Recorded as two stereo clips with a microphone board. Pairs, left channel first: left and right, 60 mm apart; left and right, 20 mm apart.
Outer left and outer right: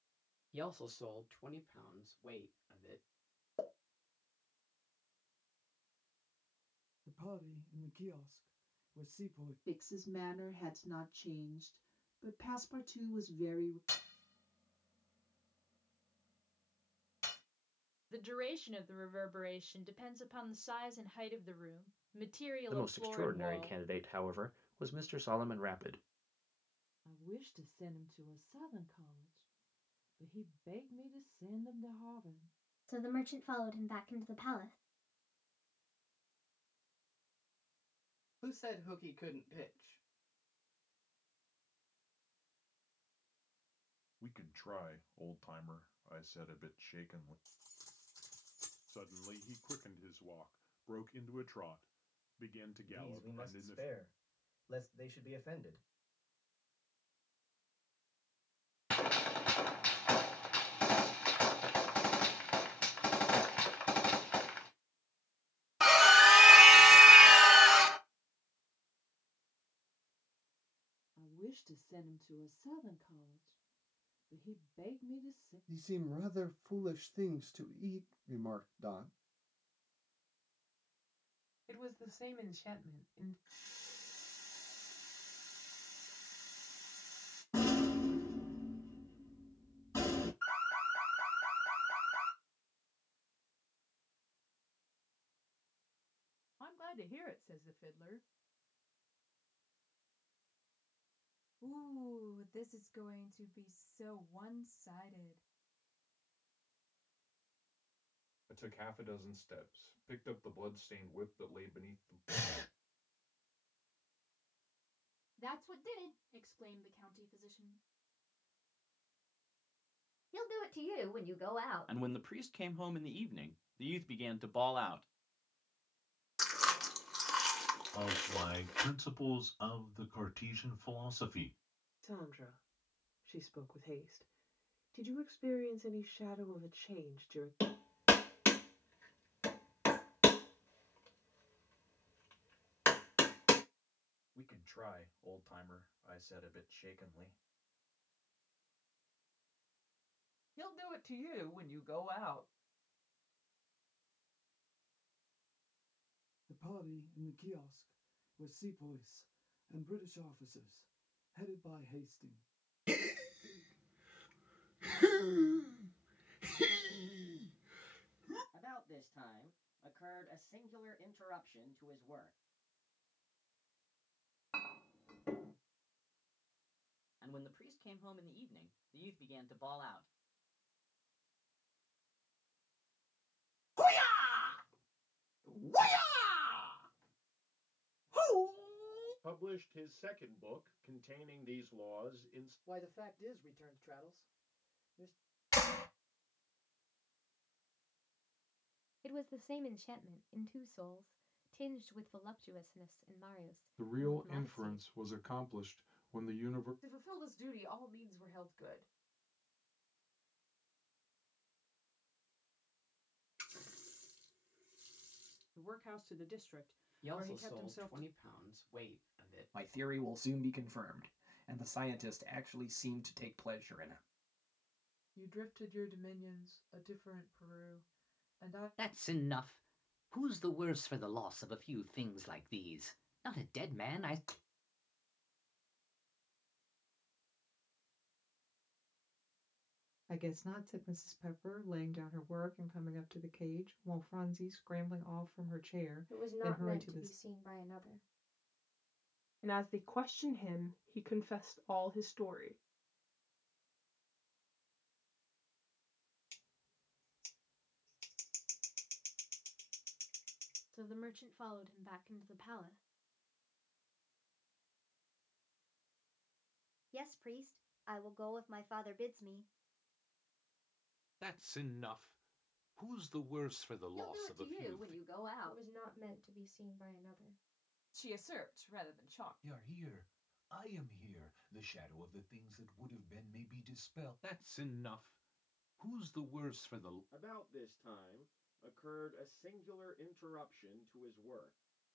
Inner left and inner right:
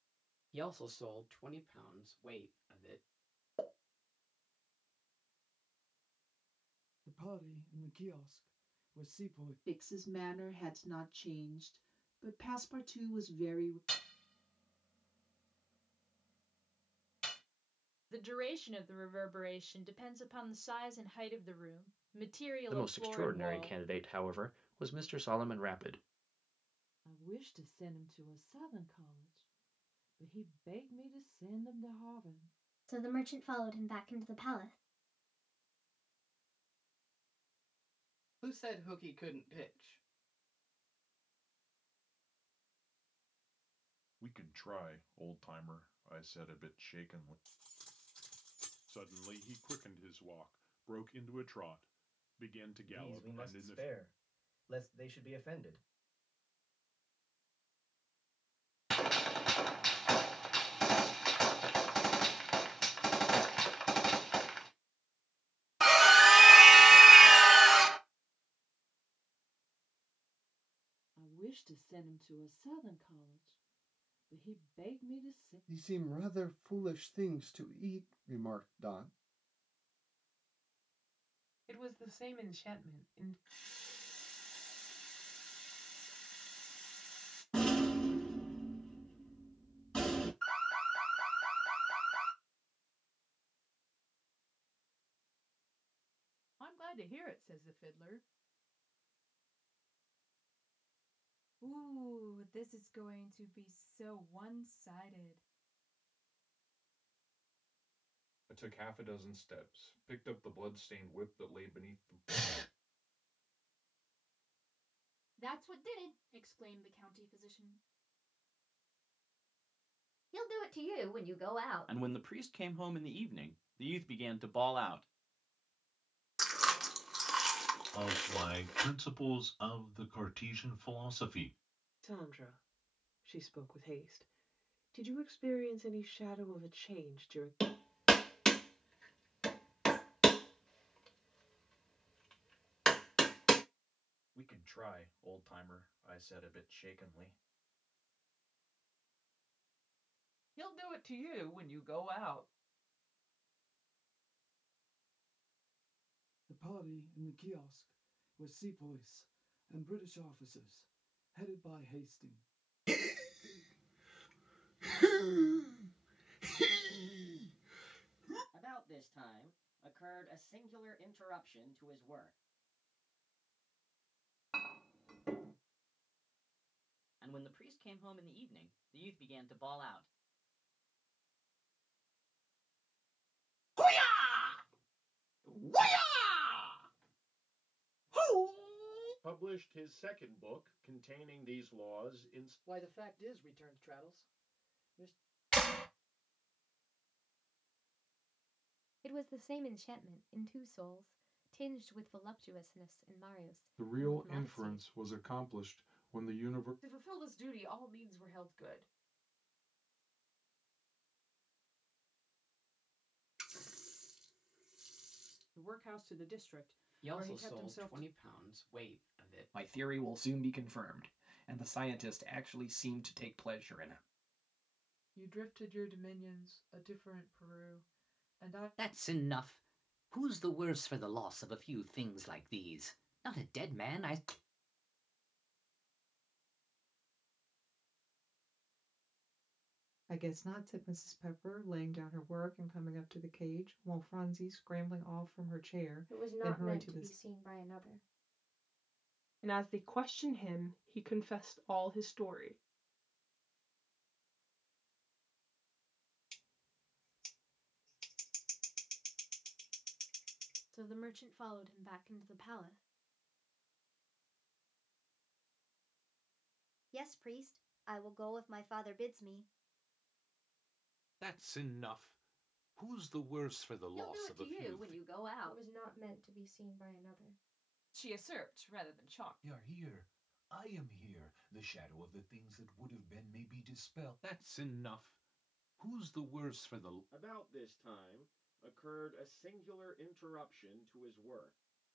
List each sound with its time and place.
0.5 s a man speaking: 20° right (ahead or behind), 0.8 m; by 3.0 s 70° left (ahead or behind), 1.9 m
3.6 s a pop: 65° left (ahead or behind), 0.9 m
7.1 s a man speaking: 40° right (ahead or behind), 0.9 m
9.7 s a woman speaking: 50° left (ahead or behind), 2 m
13.9 s hammering: 60° left (ahead or behind), 2.5 m
18.1 s a woman speaking: 10° right (ahead or behind), 0.7 m
22.7 s a man speaking: 45° right (ahead or behind), 0.5 m
27.1 s a woman speaking: 25° right (ahead or behind), 0.5 m
32.9 s a woman speaking: 35° left (ahead or behind), 1.4 m
38.4 s a man speaking: 60° left (ahead or behind), 1.2 m
44.2 s a man speaking: 50° left (ahead or behind), 0.6 m
47.5 s keys jangling: 75° left (ahead or behind), 1.9 m
48.9 s a man speaking: 55° left (ahead or behind), 0.6 m
52.9 s a man speaking: 80° left, 2 m
58.9 s a gunshot: 20° left (ahead or behind), 1.0 m
65.8 s a scream: 5° right (ahead or behind), 0.5 m
71.2 s a woman speaking: 75° left (ahead or behind), 1.9 m
75.7 s a man speaking: 65° right (ahead or behind), 0.5 m
81.7 s a woman speaking: 70° left (ahead or behind), 2.5 m
83.5 s a running tap: 80° left, 2.5 m
87.5 s a rattle: 50° left (ahead or behind), 1.9 m
90.4 s an alarm: 40° left (ahead or behind), 1.2 m
96.6 s a woman speaking: 45° left (ahead or behind), 0.5 m
101.6 s a woman speaking: 60° left (ahead or behind), 0.9 m
108.5 s a man speaking: 60° left (ahead or behind), 1.8 m
112.3 s breathing: 45° left (ahead or behind), 0.7 m
115.4 s a woman speaking: 70° left (ahead or behind), 1.5 m
120.3 s a woman speaking: 35° left (ahead or behind), 0.9 m
121.9 s a man speaking: centre (ahead or behind), 0.6 m
126.4 s chewing: 5° right (ahead or behind), 0.7 m
127.9 s a man speaking: 55° left (ahead or behind), 2.5 m
132.0 s a woman speaking: 55° left (ahead or behind), 2 m
137.6 s hammering: 40° left (ahead or behind), 1.0 m
144.3 s a man speaking: 70° left (ahead or behind), 1.8 m
150.6 s a woman speaking: 55° left (ahead or behind), 1.0 m
156.5 s a man speaking: 45° left (ahead or behind), 1.8 m
162.9 s a gasp: 20° right (ahead or behind), 0.9 m
168.5 s a man speaking: 40° left (ahead or behind), 1.5 m
174.5 s a clink: 25° left (ahead or behind), 1.1 m
177.2 s a man speaking: 70° left (ahead or behind), 1.0 m
183.8 s a shout: 45° left (ahead or behind), 1.6 m
189.2 s a man speaking: 25° right (ahead or behind), 0.7 m
192.7 s a man speaking: 65° left (ahead or behind), 1.8 m
195.5 s a clap: 80° left, 2 m
199.0 s a woman speaking: 25° left (ahead or behind), 0.5 m
203.8 s a man speaking: centre (ahead or behind), 1.0 m
206.8 s a woman speaking: 55° left (ahead or behind), 2 m
213.4 s a running tap: 25° right (ahead or behind), 0.9 m
215.6 s a woman speaking: 5° right (ahead or behind), 0.6 m
217.0 s a man speaking: 55° left (ahead or behind), 2 m
219.5 s a man speaking: 55° right (ahead or behind), 0.6 m
225.2 s a woman speaking: 75° left (ahead or behind), 1.6 m
228.8 s a man speaking: 20° left (ahead or behind), 0.6 m
234.3 s breaking glass: 60° left (ahead or behind), 2 m
240.1 s a woman speaking: 15° right (ahead or behind), 0.7 m
246.1 s a woman speaking: 65° left (ahead or behind), 1.8 m
249.4 s a woman speaking: 45° left (ahead or behind), 0.7 m
256.3 s scissors: 45° left (ahead or behind), 1.3 m
260.7 s a woman speaking: 20° right (ahead or behind), 0.6 m
266.9 s a woman speaking: 25° right (ahead or behind), 0.7 m
271.2 s a man speaking: 10° right (ahead or behind), 0.6 m
273.9 s a woman speaking: 75° left (ahead or behind), 1.2 m
275.4 s a woman speaking: 10° right (ahead or behind), 1.0 m
277.9 s a woman speaking: 70° left (ahead or behind), 1.1 m
279.4 s a man speaking: 15° left (ahead or behind), 1.1 m
284.2 s a man speaking: 20° left (ahead or behind), 0.6 m
287.1 s a man speaking: 35° left (ahead or behind), 1.6 m